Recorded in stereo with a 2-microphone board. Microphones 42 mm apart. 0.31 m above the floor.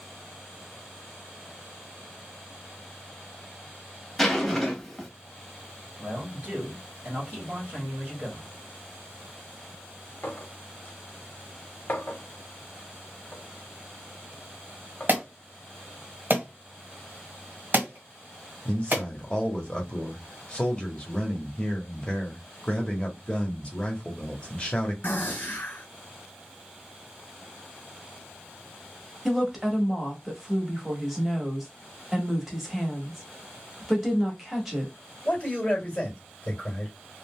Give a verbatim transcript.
Well, do, and I'll keep watching you as you go. Inside, all was uproar. Soldiers running here and there, grabbing up guns, rifle belts, and shouting. He looked at a moth that flew before his nose and moved his hands, but did not catch it. What do you represent? They cried.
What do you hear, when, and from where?
4.2 s a zipper: 5° left (ahead or behind), 0.9 m
6.0 s a man speaking: 30° right (ahead or behind), 1.8 m
10.2 s a clink: 45° left (ahead or behind), 0.9 m
15.1 s an alarm: 45° right (ahead or behind), 1.4 m
18.6 s a man speaking: 25° left (ahead or behind), 1.0 m
25.0 s a gunshot: 50° left (ahead or behind), 1.7 m
29.2 s a woman speaking: 5° right (ahead or behind), 1.2 m
35.2 s a man speaking: 20° left (ahead or behind), 1.9 m